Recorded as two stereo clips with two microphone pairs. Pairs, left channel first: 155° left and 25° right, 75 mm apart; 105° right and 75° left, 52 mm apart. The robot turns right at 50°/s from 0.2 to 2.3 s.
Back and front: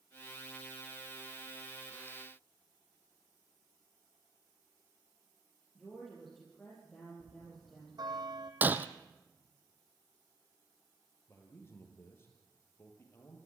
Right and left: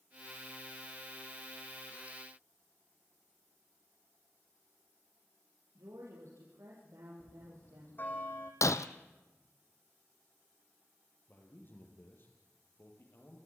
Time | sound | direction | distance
5.8 | a woman speaking | 65° left | 6.5 m
7.2 | a bell | 50° right | 2 m
8.6 | breaking glass | 90° right | 0.9 m
11.3 | a man speaking | 150° right | 5 m